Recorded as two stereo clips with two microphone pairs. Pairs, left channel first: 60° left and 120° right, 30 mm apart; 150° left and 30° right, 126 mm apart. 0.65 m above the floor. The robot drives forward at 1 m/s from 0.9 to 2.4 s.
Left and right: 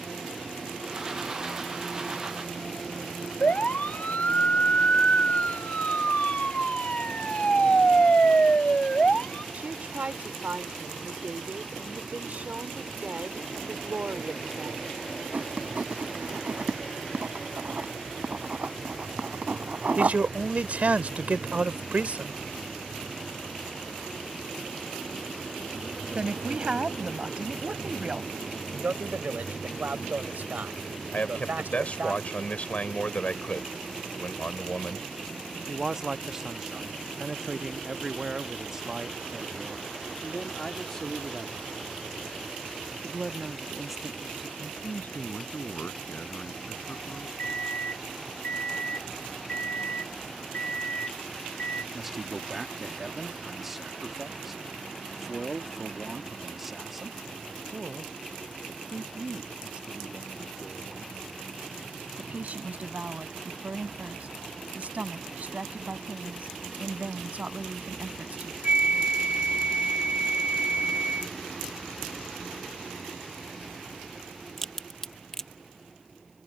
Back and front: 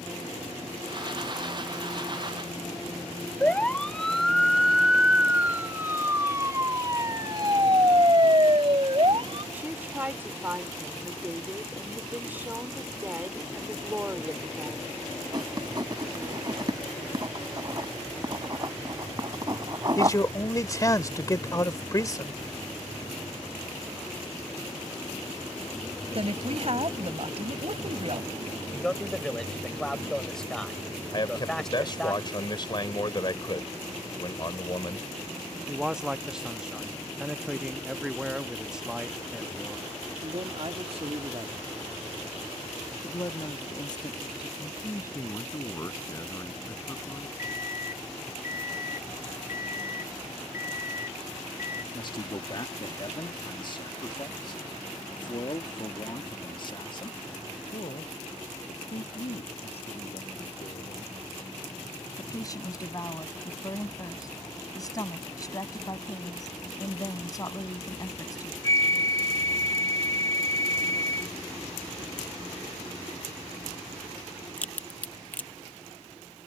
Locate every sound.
3.4 s a siren: 70° left; by 9.4 s 10° left
9.5 s a woman speaking: 105° right
15.3 s writing: 85° right
20.0 s a man speaking: 150° right
26.1 s a woman speaking: 65° right
28.7 s a man speaking: 125° right
31.1 s a man speaking: 95° left
35.7 s a man speaking: 90° right
40.2 s a man speaking: 5° right
43.0 s a woman speaking: 155° left
44.6 s a man speaking: 85° left
47.4 s an alarm clock: 35° left
51.9 s a man speaking: 160° left
57.7 s a man speaking: 175° right
62.2 s a woman speaking: 150° right
68.6 s a flute: 145° right
74.6 s a crack: 90° left